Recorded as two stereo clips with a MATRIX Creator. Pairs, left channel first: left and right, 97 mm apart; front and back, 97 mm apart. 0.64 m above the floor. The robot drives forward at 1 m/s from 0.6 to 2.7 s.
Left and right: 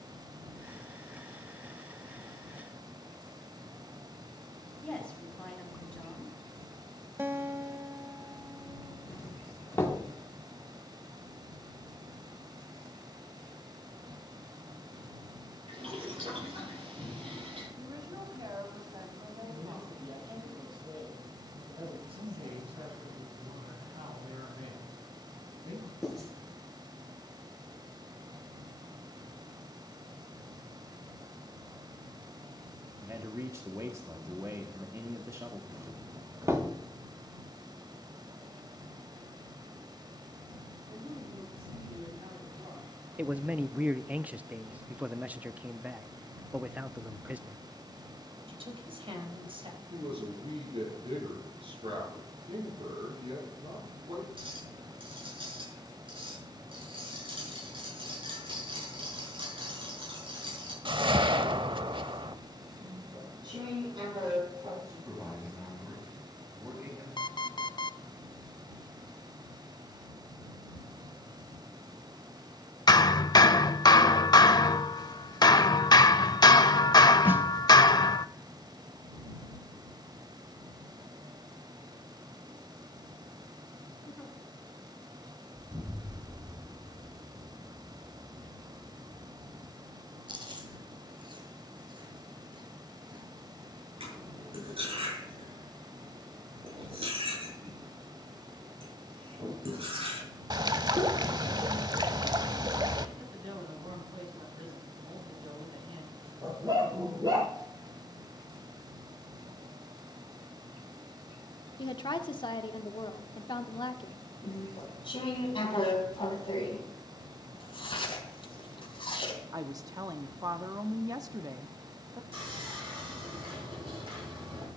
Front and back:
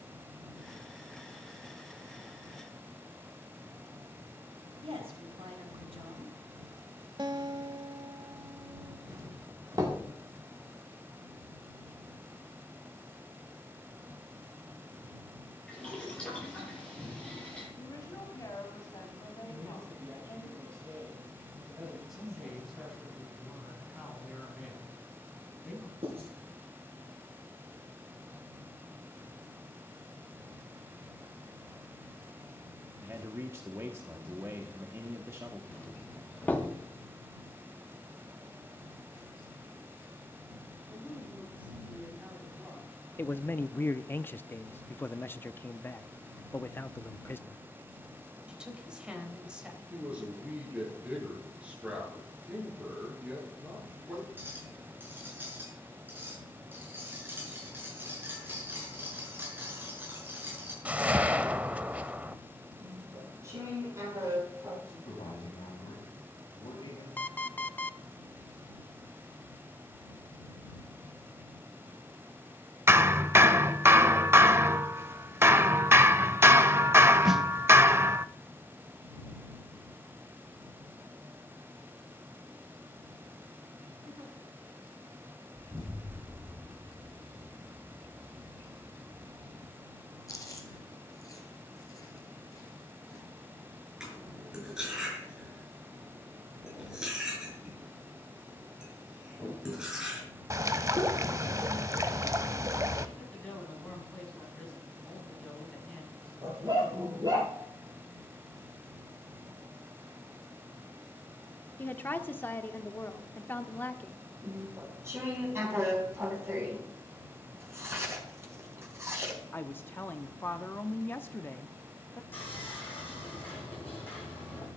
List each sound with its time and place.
4.8 s a woman speaking: 170° left, 5 m
7.2 s a guitar: 150° right, 0.7 m
9.1 s a doorbell: 145° left, 2.5 m
15.7 s boiling: 80° right, 8 m
17.8 s a woman speaking: 50° right, 3.5 m
19.5 s a man speaking: 120° right, 6 m
22.1 s a man speaking: 95° right, 6 m
26.0 s writing: straight behind, 5 m
33.0 s a man speaking: 130° right, 1.1 m
35.7 s a doorbell: 60° right, 1.8 m
40.9 s a woman speaking: 110° right, 6 m
43.2 s a man speaking: 35° right, 0.5 m
48.5 s a woman speaking: 100° right, 4 m
49.9 s a man speaking: 105° right, 8.5 m
54.4 s a clink: 115° right, 6.5 m
60.9 s a whoosh: 110° right, 0.7 m
62.8 s chewing: 120° right, 7 m
64.8 s a man speaking: 25° right, 4.5 m
67.2 s an alarm clock: 70° left, 0.5 m
72.9 s hammering: 120° left, 0.5 m
77.2 s a snare drum: 100° right, 0.7 m
84.0 s a giggle: 165° left, 4.5 m
85.5 s an explosion: 125° right, 5.5 m
90.3 s chewing: 55° right, 3 m
94.0 s cutlery clinking: 100° right, 6.5 m
100.5 s a bird: 130° right, 0.9 m
103.2 s a man speaking: 80° right, 5.5 m
106.4 s a dog barking: 135° right, 7 m
111.8 s a woman speaking: 65° left, 1.3 m
114.4 s chewing: 115° left, 3 m
119.5 s a woman speaking: 60° right, 0.7 m
122.3 s sawing: 70° right, 10 m